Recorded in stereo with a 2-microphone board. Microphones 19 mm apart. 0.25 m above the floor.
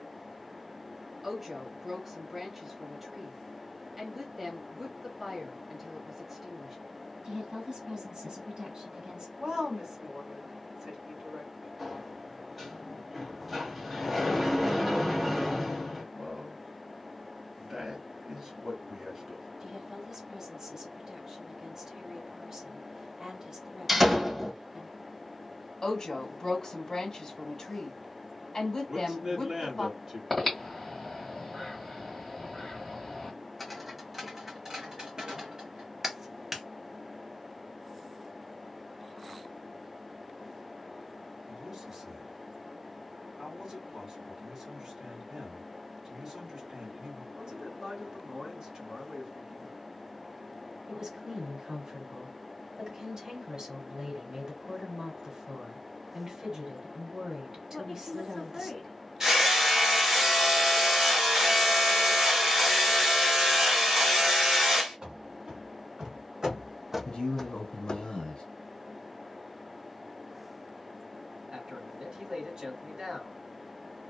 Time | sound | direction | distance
1.2 | a woman speaking | 5° right (ahead or behind) | 0.9 m
7.2 | a woman speaking | 50° right (ahead or behind) | 2.0 m
9.4 | a woman speaking | 35° right (ahead or behind) | 1.7 m
11.8 | a sliding door | 10° right (ahead or behind) | 1.6 m
16.1 | a man speaking | 15° right (ahead or behind) | 1.6 m
19.6 | a woman speaking | 35° right (ahead or behind) | 1.0 m
23.9 | a door slam | 15° right (ahead or behind) | 0.9 m
25.8 | a woman speaking | 20° left (ahead or behind) | 1.2 m
28.9 | a man speaking | 35° right (ahead or behind) | 1.5 m
30.3 | breathing | 5° left (ahead or behind) | 1.6 m
33.6 | footsteps | 10° left (ahead or behind) | 0.7 m
36.0 | a clap | 15° right (ahead or behind) | 0.8 m
41.5 | a man speaking | 35° right (ahead or behind) | 1.7 m
47.3 | a man speaking | 40° right (ahead or behind) | 1.8 m
50.9 | a woman speaking | 30° right (ahead or behind) | 1.3 m
57.7 | a woman speaking | 10° left (ahead or behind) | 1.8 m
59.2 | hammering | 30° right (ahead or behind) | 1.7 m
65.0 | running footsteps | 55° right (ahead or behind) | 1.5 m
67.0 | a man speaking | 45° left (ahead or behind) | 1.3 m
71.5 | a man speaking | 50° right (ahead or behind) | 1.5 m